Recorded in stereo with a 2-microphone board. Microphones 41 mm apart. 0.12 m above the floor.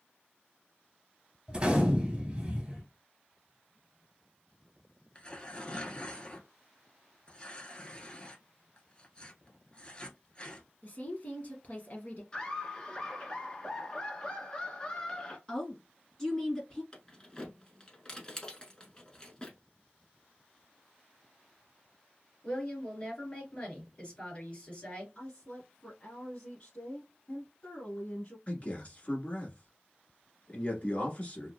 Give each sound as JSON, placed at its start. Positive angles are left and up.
{"t": 1.5, "sound": "a gunshot", "side_deg": -20, "distance_m": 1.3}
{"t": 5.2, "sound": "tearing paper", "side_deg": 25, "distance_m": 0.6}
{"t": 10.8, "sound": "a woman speaking", "side_deg": 40, "distance_m": 1.6}
{"t": 12.3, "sound": "laughter", "side_deg": 25, "distance_m": 1.1}
{"t": 15.5, "sound": "a woman speaking", "side_deg": 20, "distance_m": 1.6}
{"t": 16.9, "sound": "keys jangling", "side_deg": 20, "distance_m": 0.7}
{"t": 22.4, "sound": "a woman speaking", "side_deg": 35, "distance_m": 2.0}
{"t": 25.1, "sound": "a woman speaking", "side_deg": 30, "distance_m": 1.2}
{"t": 28.5, "sound": "a man speaking", "side_deg": 35, "distance_m": 1.3}